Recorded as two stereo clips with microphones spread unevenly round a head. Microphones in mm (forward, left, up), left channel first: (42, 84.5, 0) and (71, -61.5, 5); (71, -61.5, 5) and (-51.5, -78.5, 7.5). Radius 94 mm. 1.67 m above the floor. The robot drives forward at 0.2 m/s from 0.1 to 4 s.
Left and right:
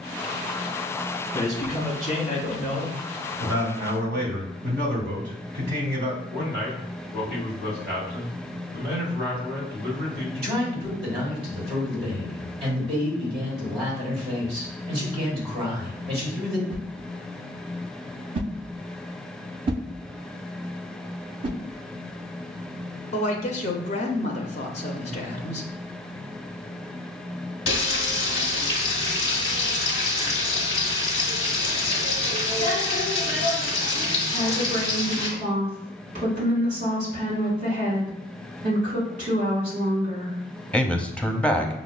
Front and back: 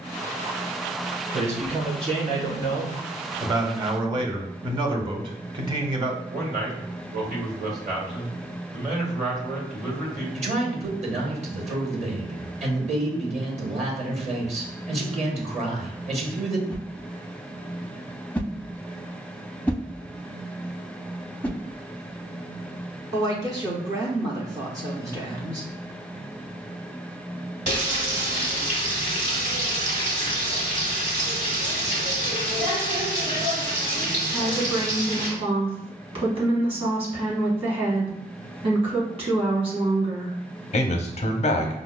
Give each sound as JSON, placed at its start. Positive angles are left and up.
{"t": 1.3, "sound": "a man speaking", "azimuth_deg": -150, "distance_m": 1.9}
{"t": 3.4, "sound": "a man speaking", "azimuth_deg": -115, "distance_m": 0.8}
{"t": 6.3, "sound": "a man speaking", "azimuth_deg": -150, "distance_m": 1.7}
{"t": 10.3, "sound": "a man speaking", "azimuth_deg": -145, "distance_m": 1.3}
{"t": 16.7, "sound": "a whoosh", "azimuth_deg": -65, "distance_m": 0.5}
{"t": 23.1, "sound": "a woman speaking", "azimuth_deg": 130, "distance_m": 0.5}
{"t": 27.7, "sound": "frying", "azimuth_deg": 130, "distance_m": 1.0}
{"t": 34.3, "sound": "a woman speaking", "azimuth_deg": -130, "distance_m": 1.8}
{"t": 40.7, "sound": "a man speaking", "azimuth_deg": 20, "distance_m": 0.5}